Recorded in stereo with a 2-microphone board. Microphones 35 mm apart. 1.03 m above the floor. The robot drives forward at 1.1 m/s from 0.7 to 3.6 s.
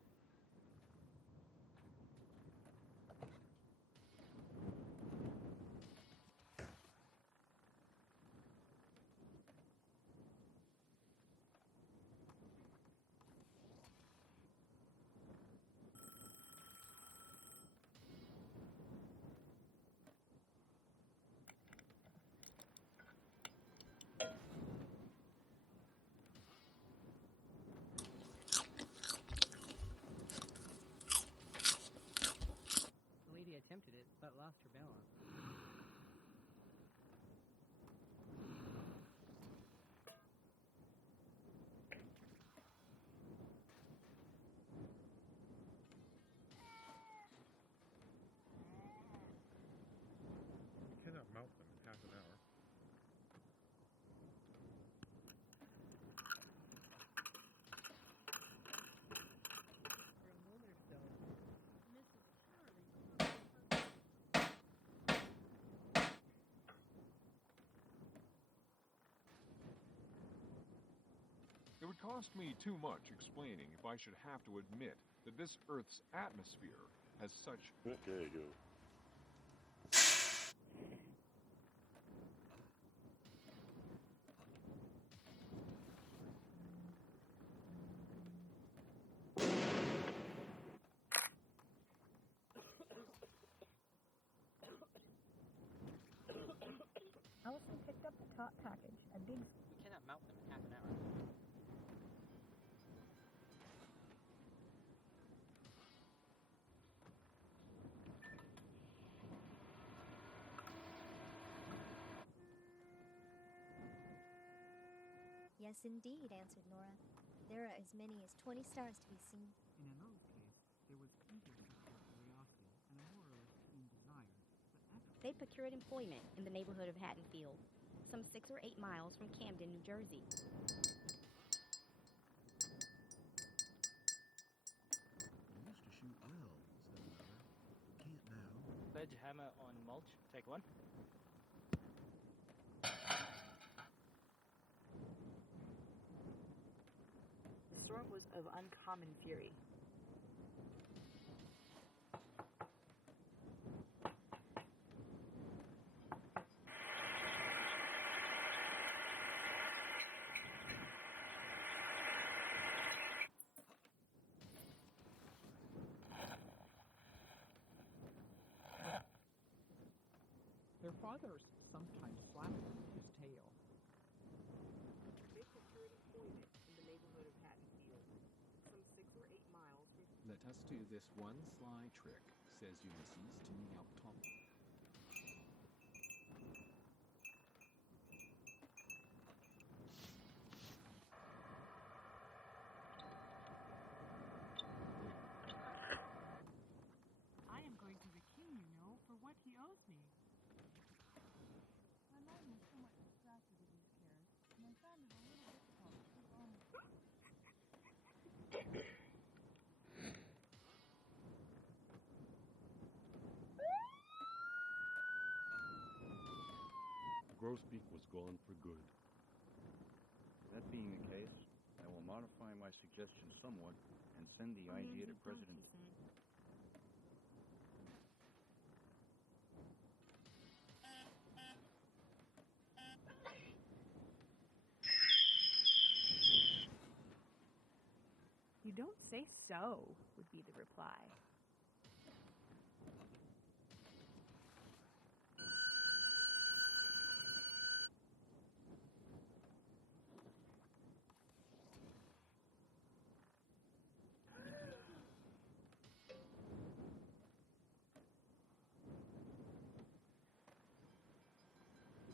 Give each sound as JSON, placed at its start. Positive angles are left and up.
{"t": 3.1, "sound": "a squeak", "side_deg": 5}
{"t": 6.6, "sound": "a thud", "side_deg": 15}
{"t": 15.9, "sound": "a phone ringing", "side_deg": -90}
{"t": 21.5, "sound": "crushing", "side_deg": -30}
{"t": 24.2, "sound": "a cowbell", "side_deg": -50}
{"t": 28.0, "sound": "chewing", "side_deg": 10}
{"t": 33.3, "sound": "a man speaking", "side_deg": -45}
{"t": 35.1, "sound": "a whoosh", "side_deg": -35}
{"t": 40.1, "sound": "a snare drum", "side_deg": 50}
{"t": 41.9, "sound": "tapping", "side_deg": -55}
{"t": 46.5, "sound": "a cat meowing", "side_deg": -50}
{"t": 50.9, "sound": "a man speaking", "side_deg": 55}
{"t": 55.0, "sound": "a dropped coin", "side_deg": 60}
{"t": 60.2, "sound": "a man speaking", "side_deg": -65}
{"t": 61.8, "sound": "a woman speaking", "side_deg": 50}
{"t": 63.2, "sound": "hammering", "side_deg": 15}
{"t": 66.7, "sound": "a piano", "side_deg": 75}
{"t": 71.8, "sound": "a man speaking", "side_deg": 30}
{"t": 77.8, "sound": "a rattle", "side_deg": -20}
{"t": 80.7, "sound": "a drawer", "side_deg": -70}
{"t": 86.5, "sound": "a phone buzzing", "side_deg": 60}
{"t": 89.4, "sound": "an explosion", "side_deg": 20}
{"t": 91.1, "sound": "a camera shutter", "side_deg": 80}
{"t": 92.5, "sound": "a cough", "side_deg": 55}
{"t": 97.4, "sound": "a woman speaking", "side_deg": 75}
{"t": 99.7, "sound": "a man speaking", "side_deg": -30}
{"t": 106.7, "sound": "a microwave", "side_deg": 35}
{"t": 112.3, "sound": "a flute", "side_deg": -85}
{"t": 115.6, "sound": "a woman speaking", "side_deg": -10}
{"t": 119.8, "sound": "a man speaking", "side_deg": 55}
{"t": 125.2, "sound": "a woman speaking", "side_deg": 35}
{"t": 130.3, "sound": "a clink", "side_deg": 20}
{"t": 135.5, "sound": "a man speaking", "side_deg": 10}
{"t": 138.9, "sound": "hammering", "side_deg": 25}
{"t": 142.8, "sound": "crushing", "side_deg": -30}
{"t": 147.7, "sound": "a woman speaking", "side_deg": -55}
{"t": 152.1, "sound": "knocking", "side_deg": -40}
{"t": 156.7, "sound": "frying", "side_deg": -60}
{"t": 163.4, "sound": "keys jangling", "side_deg": -70}
{"t": 166.0, "sound": "a zipper", "side_deg": -40}
{"t": 170.8, "sound": "a woman speaking", "side_deg": -40}
{"t": 175.3, "sound": "a woman speaking", "side_deg": -70}
{"t": 180.2, "sound": "a man speaking", "side_deg": -20}
{"t": 184.2, "sound": "a bell", "side_deg": 25}
{"t": 189.7, "sound": "footsteps", "side_deg": 20}
{"t": 191.1, "sound": "a doorbell", "side_deg": 35}
{"t": 195.4, "sound": "tearing paper", "side_deg": 65}
{"t": 197.5, "sound": "a woman speaking", "side_deg": -50}
{"t": 202.1, "sound": "a woman speaking", "side_deg": -40}
{"t": 206.7, "sound": "a giggle", "side_deg": 70}
{"t": 208.5, "sound": "throat clearing", "side_deg": 35}
{"t": 209.8, "sound": "a whoosh", "side_deg": -35}
{"t": 213.6, "sound": "a siren", "side_deg": -10}
{"t": 217.3, "sound": "a man speaking", "side_deg": -25}
{"t": 220.5, "sound": "a man speaking", "side_deg": -55}
{"t": 224.7, "sound": "a woman speaking", "side_deg": 55}
{"t": 230.8, "sound": "a car horn", "side_deg": 15}
{"t": 233.1, "sound": "a sneeze", "side_deg": -30}
{"t": 234.8, "sound": "a bird", "side_deg": -10}
{"t": 238.6, "sound": "a woman speaking", "side_deg": -75}
{"t": 245.4, "sound": "a violin", "side_deg": -70}
{"t": 250.0, "sound": "a drawer", "side_deg": -40}
{"t": 254.3, "sound": "breathing", "side_deg": 60}
{"t": 256.1, "sound": "a cowbell", "side_deg": -20}